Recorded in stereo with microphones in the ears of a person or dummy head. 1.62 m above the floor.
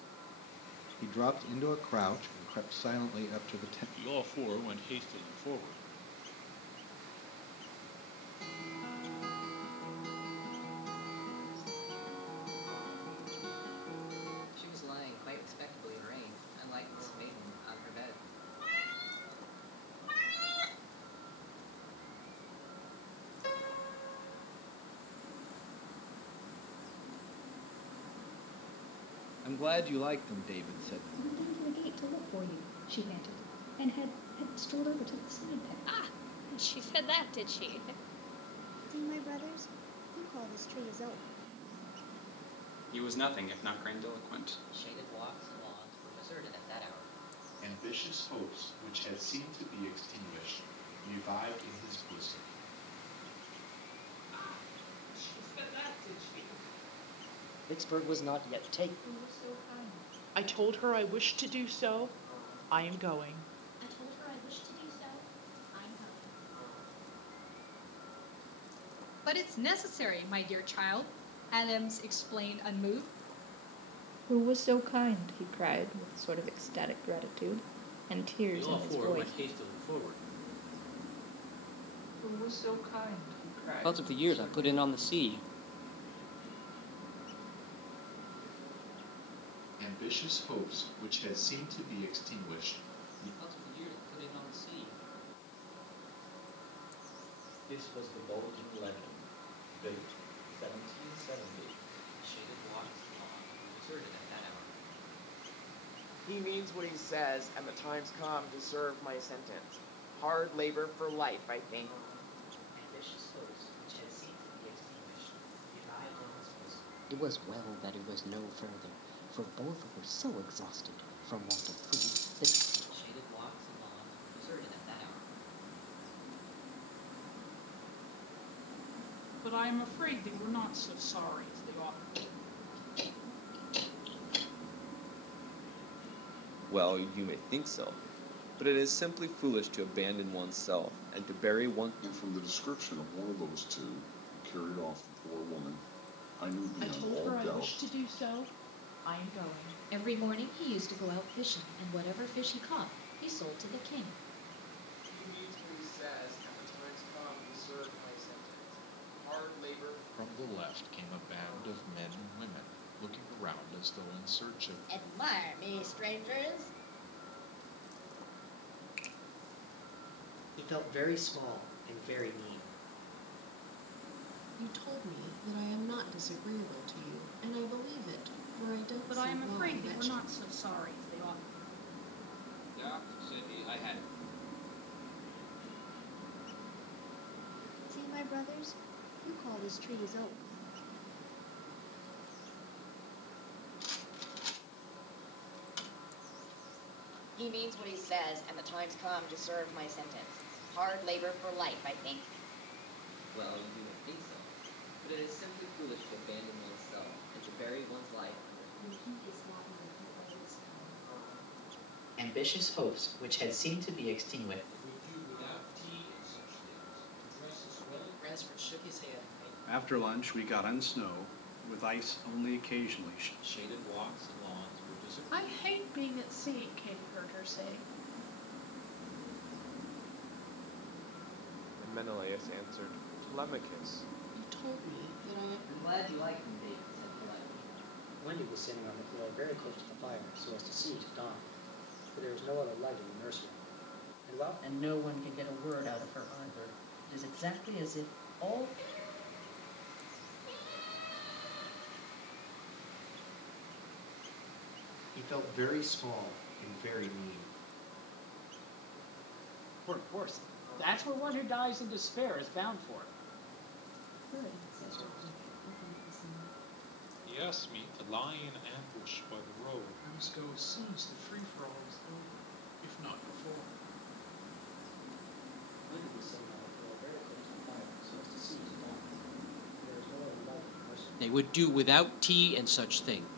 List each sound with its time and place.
1.0 s a man speaking: 45° left (ahead or behind), 0.6 m
4.0 s a man speaking: 40° left (ahead or behind), 0.8 m
8.4 s a guitar: 5° right (ahead or behind), 1.7 m
14.6 s a man speaking: 85° left, 2.5 m
18.6 s a cat meowing: 35° left (ahead or behind), 1.9 m
23.4 s a piano: 65° left (ahead or behind), 1.1 m
29.4 s a man speaking: 10° left (ahead or behind), 0.6 m
31.2 s a woman speaking: 50° left (ahead or behind), 1.0 m
35.9 s a woman speaking: 30° left (ahead or behind), 0.7 m
38.9 s a woman speaking: 15° right (ahead or behind), 0.8 m
42.9 s a man speaking: 80° left, 2 m
44.7 s a man speaking: 30° left (ahead or behind), 3.5 m
47.6 s a man speaking: 45° left (ahead or behind), 4.5 m
54.3 s a woman speaking: 40° left (ahead or behind), 6.5 m
57.7 s a man speaking: 25° left (ahead or behind), 1.1 m
59.0 s a woman speaking: 45° left (ahead or behind), 4.5 m
60.4 s a woman speaking: 35° right (ahead or behind), 0.6 m
63.8 s a woman speaking: 60° left (ahead or behind), 8 m
69.2 s a woman speaking: 65° left (ahead or behind), 1.2 m
74.3 s a woman speaking: 35° right (ahead or behind), 0.5 m
78.5 s a man speaking: 55° left (ahead or behind), 2 m
82.2 s a woman speaking: 70° left (ahead or behind), 4 m
83.8 s a man speaking: 25° left (ahead or behind), 0.5 m
89.8 s a man speaking: 40° left (ahead or behind), 7 m
93.4 s a man speaking: 40° left (ahead or behind), 8.5 m
97.7 s a man speaking: 45° left (ahead or behind), 4 m
102.2 s a man speaking: 85° left, 3.5 m
106.3 s a woman speaking: 15° left (ahead or behind), 0.8 m
112.7 s a man speaking: 75° left (ahead or behind), 4.5 m
117.1 s a man speaking: 25° right (ahead or behind), 0.7 m
121.5 s a dropped coin: 15° right (ahead or behind), 2 m
122.9 s a man speaking: 75° left (ahead or behind), 4 m
129.4 s a woman speaking: 45° left (ahead or behind), 1.9 m
132.2 s ticking: 40° left (ahead or behind), 3.5 m
136.7 s a man speaking: 20° right (ahead or behind), 0.5 m
142.0 s a man speaking: 20° left (ahead or behind), 2 m
146.8 s a woman speaking: 55° left (ahead or behind), 1.0 m
149.9 s a woman speaking: 75° left (ahead or behind), 1.8 m
155.1 s a woman speaking: 85° left, 4 m
160.2 s a man speaking: 35° left (ahead or behind), 1.1 m
164.9 s a woman speaking: 50° left (ahead or behind), 2 m
169.0 s a finger snap: 60° left (ahead or behind), 0.7 m
170.6 s a man speaking: 70° left (ahead or behind), 1.8 m
174.6 s a woman speaking: 60° right (ahead or behind), 1.7 m
179.1 s a woman speaking: 65° right (ahead or behind), 1.0 m
182.8 s a man speaking: 25° left (ahead or behind), 3 m
187.9 s a woman speaking: 50° left (ahead or behind), 1.3 m
193.8 s a rattle: 75° left (ahead or behind), 1.7 m
197.4 s a woman speaking: centre (ahead or behind), 1.7 m
203.3 s a man speaking: 55° left (ahead or behind), 2 m
208.8 s a woman speaking: 70° left (ahead or behind), 8.5 m
212.2 s a man speaking: 55° left (ahead or behind), 3.5 m
214.7 s a man speaking: 40° left (ahead or behind), 5 m
218.2 s a man speaking: 75° left (ahead or behind), 6.5 m
219.7 s a man speaking: 60° left (ahead or behind), 1.1 m
223.4 s a man speaking: 60° left (ahead or behind), 4 m
225.3 s a woman speaking: 60° left (ahead or behind), 1.7 m
231.8 s a man speaking: 15° right (ahead or behind), 0.6 m
234.3 s a woman speaking: 65° right (ahead or behind), 1.4 m
235.7 s a man speaking: 65° left (ahead or behind), 2 m
238.2 s a man speaking: 60° left (ahead or behind), 2.5 m
244.6 s a woman speaking: 35° left (ahead or behind), 1.9 m
248.8 s singing: 50° left (ahead or behind), 3 m
255.2 s a man speaking: 35° left (ahead or behind), 2.5 m
259.9 s a man speaking: 20° left (ahead or behind), 1.4 m
264.3 s a woman speaking: 55° left (ahead or behind), 1.8 m
267.3 s a man speaking: 30° left (ahead or behind), 1.5 m
270.0 s a woman speaking: 75° left (ahead or behind), 1.9 m
275.9 s a man speaking: 35° left (ahead or behind), 3 m
281.2 s a man speaking: 80° left, 0.5 m